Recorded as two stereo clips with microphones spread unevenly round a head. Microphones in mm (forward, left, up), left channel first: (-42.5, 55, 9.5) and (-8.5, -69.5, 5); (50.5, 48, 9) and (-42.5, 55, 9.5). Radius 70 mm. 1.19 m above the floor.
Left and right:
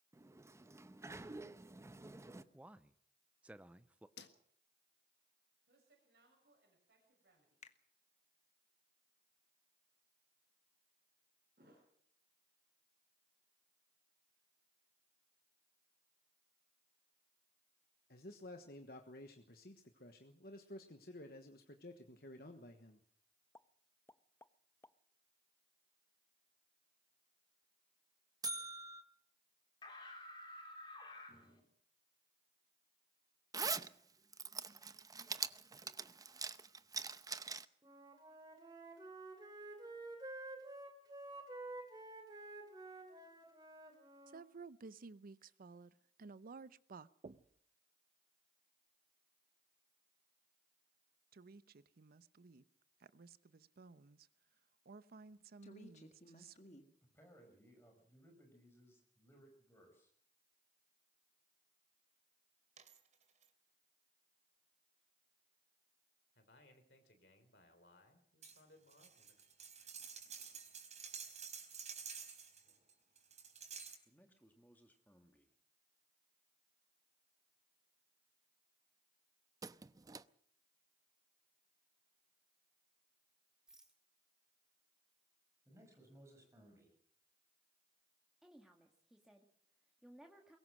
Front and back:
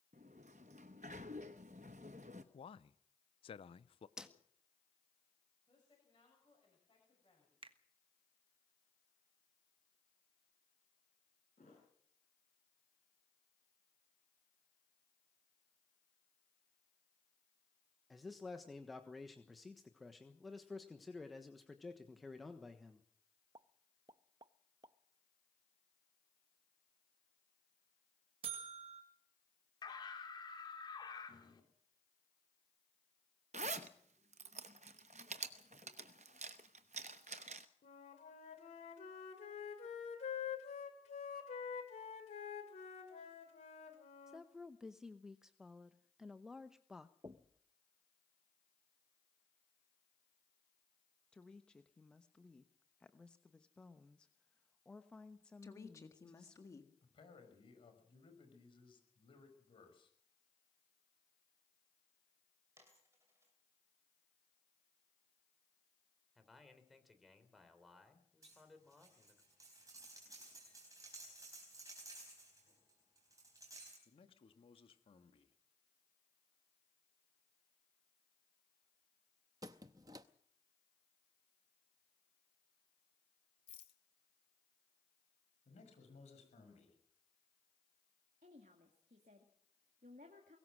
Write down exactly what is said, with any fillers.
Why? Said I. Flo- Most economical and effective remedy. As this last named operation precedes the crushing, let us first consider it as it was projected and carried on by him. Several busy weeks followed, and a large box. To reach it, he must leap, at risk of his bones, or find some To reach it, he must leap. A parody of Euripides' lyric verse. Have I anything to gain by a lie? Responded Moth. The next was Moses Firmby. The next was Moses Firmby. Anyhow, miss, he said, you'll never come...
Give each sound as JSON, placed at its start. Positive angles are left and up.
{"t": 0.1, "sound": "a sliding door", "azimuth_deg": -145, "distance_m": 0.9}
{"t": 2.5, "sound": "a man speaking", "azimuth_deg": 5, "distance_m": 0.7}
{"t": 4.2, "sound": "a whoosh", "azimuth_deg": 95, "distance_m": 1.7}
{"t": 5.7, "sound": "a woman speaking", "azimuth_deg": -65, "distance_m": 7.0}
{"t": 7.6, "sound": "a finger snap", "azimuth_deg": 140, "distance_m": 1.4}
{"t": 11.6, "sound": "a thud", "azimuth_deg": -40, "distance_m": 8.0}
{"t": 18.1, "sound": "a man speaking", "azimuth_deg": 85, "distance_m": 1.3}
{"t": 23.6, "sound": "a pop", "azimuth_deg": 165, "distance_m": 0.5}
{"t": 28.4, "sound": "a buzzer", "azimuth_deg": -135, "distance_m": 2.0}
{"t": 29.8, "sound": "a scream", "azimuth_deg": 40, "distance_m": 3.5}
{"t": 33.5, "sound": "a zipper", "azimuth_deg": -140, "distance_m": 0.8}
{"t": 37.8, "sound": "a flute", "azimuth_deg": -5, "distance_m": 2.5}
{"t": 44.3, "sound": "a woman speaking", "azimuth_deg": -95, "distance_m": 0.7}
{"t": 47.2, "sound": "knocking", "azimuth_deg": -120, "distance_m": 0.7}
{"t": 51.3, "sound": "a woman speaking", "azimuth_deg": -90, "distance_m": 0.9}
{"t": 55.6, "sound": "a woman speaking", "azimuth_deg": 55, "distance_m": 1.8}
{"t": 57.0, "sound": "a man speaking", "azimuth_deg": 30, "distance_m": 5.5}
{"t": 62.8, "sound": "a dropped coin", "azimuth_deg": -110, "distance_m": 2.5}
{"t": 66.3, "sound": "a man speaking", "azimuth_deg": 85, "distance_m": 3.5}
{"t": 68.4, "sound": "cutlery clinking", "azimuth_deg": -115, "distance_m": 4.5}
{"t": 74.0, "sound": "a man speaking", "azimuth_deg": 25, "distance_m": 2.0}
{"t": 79.6, "sound": "a squeak", "azimuth_deg": -135, "distance_m": 0.6}
{"t": 83.7, "sound": "a rattle", "azimuth_deg": 10, "distance_m": 2.0}
{"t": 85.7, "sound": "a man speaking", "azimuth_deg": 0, "distance_m": 6.5}
{"t": 88.4, "sound": "a woman speaking", "azimuth_deg": -160, "distance_m": 2.0}